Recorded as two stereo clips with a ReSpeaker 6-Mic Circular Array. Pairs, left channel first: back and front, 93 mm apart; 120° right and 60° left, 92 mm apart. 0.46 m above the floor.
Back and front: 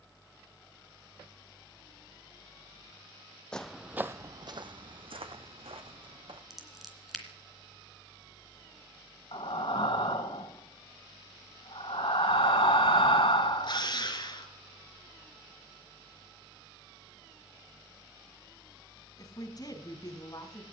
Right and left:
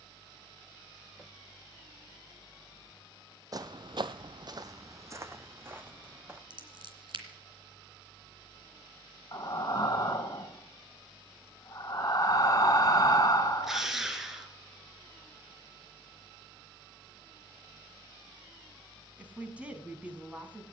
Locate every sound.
3.5 s footsteps: 100° left, 0.9 m; by 6.4 s 10° right, 2.5 m
6.5 s scissors: 90° left, 2.5 m
9.3 s breathing: 170° right, 1.8 m
13.6 s a drill: 145° left, 3 m
19.2 s a woman speaking: 135° left, 3.5 m